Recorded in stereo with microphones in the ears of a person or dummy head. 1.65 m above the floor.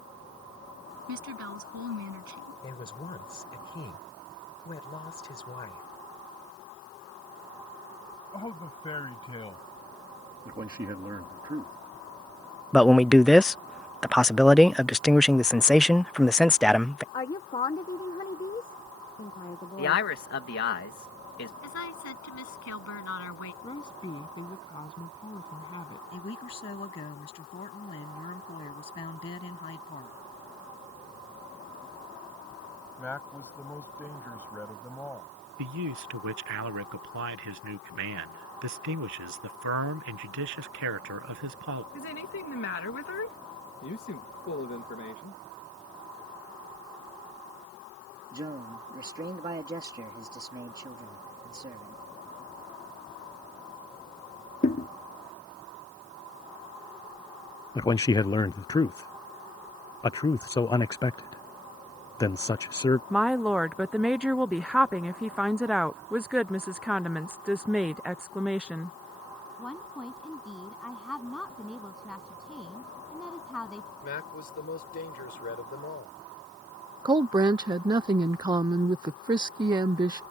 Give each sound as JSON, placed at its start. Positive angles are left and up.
{"t": 1.1, "sound": "a woman speaking", "side_deg": -75}
{"t": 2.6, "sound": "a woman speaking", "side_deg": 30}
{"t": 8.3, "sound": "a man speaking", "side_deg": 20}
{"t": 10.4, "sound": "a man speaking", "side_deg": -20}
{"t": 12.7, "sound": "a man speaking", "side_deg": 0}
{"t": 17.1, "sound": "a woman speaking", "side_deg": 30}
{"t": 19.8, "sound": "a man speaking", "side_deg": 65}
{"t": 21.6, "sound": "a woman speaking", "side_deg": 85}
{"t": 23.6, "sound": "a woman speaking", "side_deg": 20}
{"t": 26.1, "sound": "a woman speaking", "side_deg": 40}
{"t": 33.0, "sound": "a man speaking", "side_deg": 10}
{"t": 35.6, "sound": "a man speaking", "side_deg": -70}
{"t": 41.9, "sound": "a woman speaking", "side_deg": 60}
{"t": 43.8, "sound": "a man speaking", "side_deg": 45}
{"t": 48.3, "sound": "a man speaking", "side_deg": -30}
{"t": 54.6, "sound": "a thud", "side_deg": 35}
{"t": 57.8, "sound": "a man speaking", "side_deg": 15}
{"t": 63.1, "sound": "a woman speaking", "side_deg": -5}
{"t": 69.6, "sound": "a woman speaking", "side_deg": 5}
{"t": 74.0, "sound": "a man speaking", "side_deg": 55}
{"t": 77.0, "sound": "a woman speaking", "side_deg": -20}